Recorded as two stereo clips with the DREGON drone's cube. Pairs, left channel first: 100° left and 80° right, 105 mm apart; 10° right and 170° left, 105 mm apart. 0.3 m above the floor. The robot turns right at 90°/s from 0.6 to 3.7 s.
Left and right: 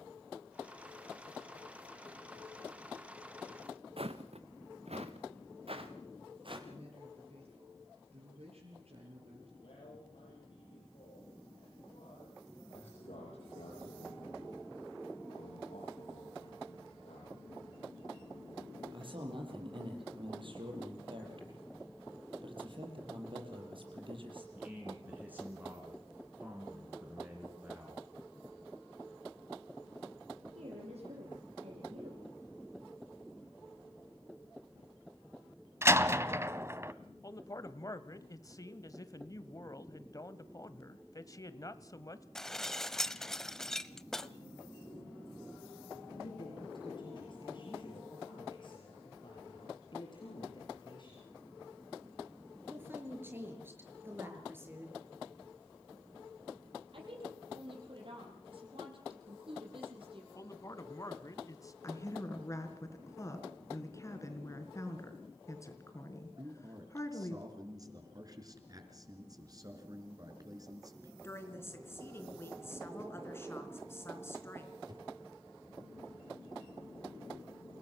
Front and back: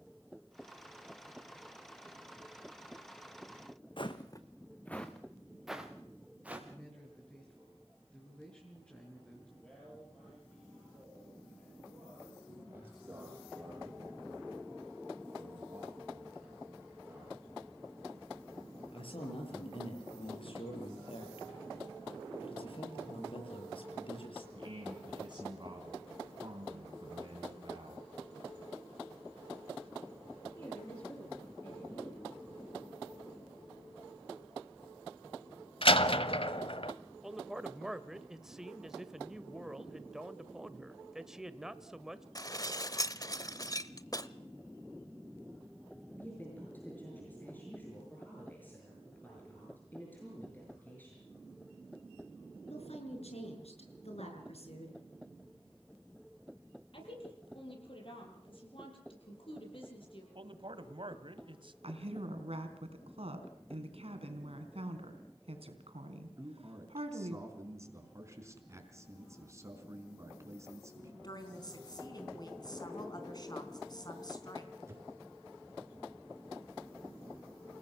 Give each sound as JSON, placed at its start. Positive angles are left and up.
{"t": 4.0, "sound": "footsteps", "azimuth_deg": -50, "distance_m": 1.7}
{"t": 6.7, "sound": "a man speaking", "azimuth_deg": -90, "distance_m": 5.5}
{"t": 9.6, "sound": "a man speaking", "azimuth_deg": 70, "distance_m": 8.5}
{"t": 12.7, "sound": "a man speaking", "azimuth_deg": 100, "distance_m": 8.0}
{"t": 18.9, "sound": "a man speaking", "azimuth_deg": -45, "distance_m": 6.5}
{"t": 24.6, "sound": "a man speaking", "azimuth_deg": -150, "distance_m": 3.0}
{"t": 30.6, "sound": "a woman speaking", "azimuth_deg": -75, "distance_m": 6.0}
{"t": 35.8, "sound": "a door slam", "azimuth_deg": -20, "distance_m": 1.0}
{"t": 37.2, "sound": "a man speaking", "azimuth_deg": 85, "distance_m": 1.0}
{"t": 42.4, "sound": "dishes clattering", "azimuth_deg": 20, "distance_m": 0.8}
{"t": 46.1, "sound": "a woman speaking", "azimuth_deg": 60, "distance_m": 6.5}
{"t": 52.7, "sound": "a woman speaking", "azimuth_deg": -10, "distance_m": 6.0}
{"t": 56.9, "sound": "a woman speaking", "azimuth_deg": -45, "distance_m": 8.5}
{"t": 60.4, "sound": "a man speaking", "azimuth_deg": 150, "distance_m": 1.8}
{"t": 61.8, "sound": "a woman speaking", "azimuth_deg": 160, "distance_m": 4.0}
{"t": 66.4, "sound": "a man speaking", "azimuth_deg": -130, "distance_m": 4.0}
{"t": 71.2, "sound": "a woman speaking", "azimuth_deg": 35, "distance_m": 4.0}
{"t": 74.9, "sound": "a whoosh", "azimuth_deg": -125, "distance_m": 6.0}